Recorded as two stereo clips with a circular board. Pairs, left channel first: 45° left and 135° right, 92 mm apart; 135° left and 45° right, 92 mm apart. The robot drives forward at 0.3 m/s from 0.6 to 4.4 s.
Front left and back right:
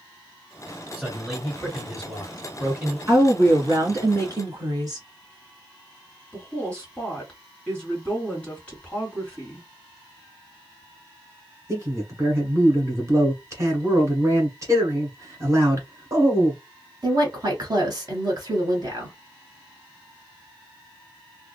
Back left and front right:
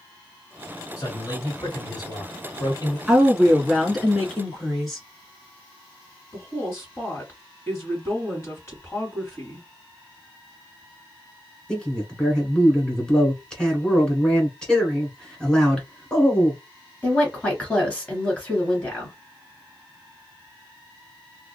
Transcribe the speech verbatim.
Suddenly he quickened his walk, broke in. I will wheel round and make inquiries. The whole spot is redolent of topography. Thinking that the bear had moved under the blow, Tad whirled and ran tittering aloud. Oh! They went quite close and looked through the window.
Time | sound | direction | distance
1.0 | a man speaking | 140° left | 2.0 m
3.1 | a woman speaking | 130° right | 1.7 m
6.3 | a woman speaking | 105° left | 1.7 m
11.7 | a man speaking | 150° right | 1.2 m
17.0 | a woman speaking | 155° right | 1.6 m